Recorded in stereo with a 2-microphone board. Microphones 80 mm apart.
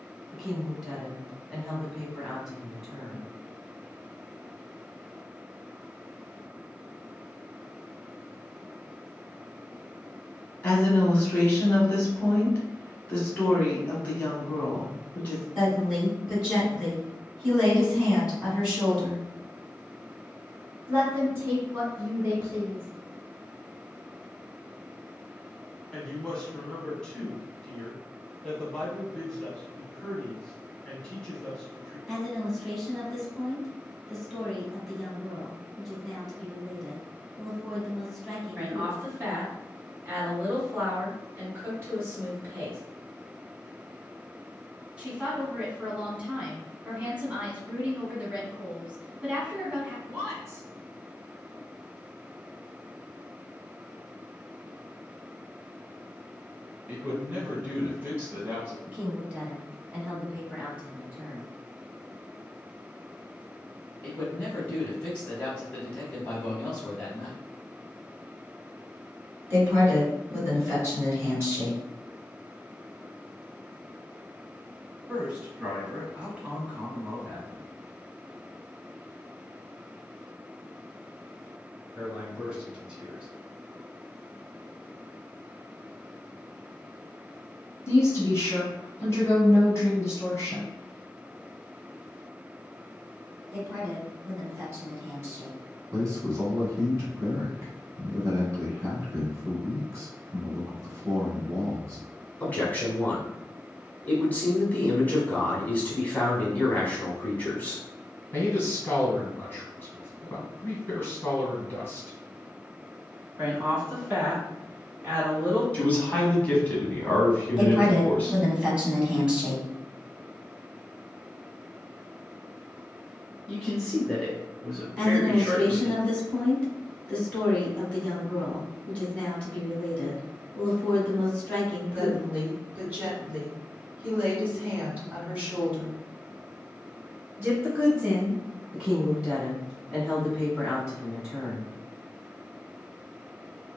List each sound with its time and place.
0.3 s a woman speaking: 5° right (ahead or behind), 1.2 m
10.6 s a woman speaking: 20° left (ahead or behind), 1.1 m
15.6 s a woman speaking: 10° right (ahead or behind), 1.9 m
20.9 s a woman speaking: 30° right (ahead or behind), 1.5 m
25.9 s a woman speaking: 10° left (ahead or behind), 1.0 m
32.1 s a woman speaking: centre (ahead or behind), 1.3 m
38.5 s a woman speaking: 35° right (ahead or behind), 2.0 m
45.0 s a woman speaking: 15° right (ahead or behind), 1.2 m
50.0 s a woman speaking: 35° right (ahead or behind), 1.6 m
56.9 s a man speaking: 25° right (ahead or behind), 1.9 m
58.9 s a woman speaking: 15° right (ahead or behind), 1.1 m
64.0 s a man speaking: 15° left (ahead or behind), 1.0 m
69.5 s a woman speaking: 30° right (ahead or behind), 1.9 m
75.1 s a man speaking: 15° right (ahead or behind), 1.0 m
82.0 s a man speaking: 10° right (ahead or behind), 1.6 m
87.9 s a woman speaking: 35° left (ahead or behind), 1.5 m
93.5 s a woman speaking: 35° right (ahead or behind), 1.4 m
95.9 s a man speaking: 40° right (ahead or behind), 1.5 m
102.4 s a man speaking: 20° left (ahead or behind), 1.1 m
108.3 s a man speaking: 25° left (ahead or behind), 1.7 m
113.4 s a woman speaking: 20° right (ahead or behind), 1.5 m
115.7 s a man speaking: 20° left (ahead or behind), 1.0 m
117.6 s a woman speaking: 10° right (ahead or behind), 1.0 m
123.5 s a man speaking: centre (ahead or behind), 1.6 m
125.0 s a woman speaking: 20° left (ahead or behind), 1.2 m
131.9 s a woman speaking: 25° right (ahead or behind), 1.4 m
137.4 s a woman speaking: 30° right (ahead or behind), 1.4 m
138.7 s a woman speaking: 10° right (ahead or behind), 1.5 m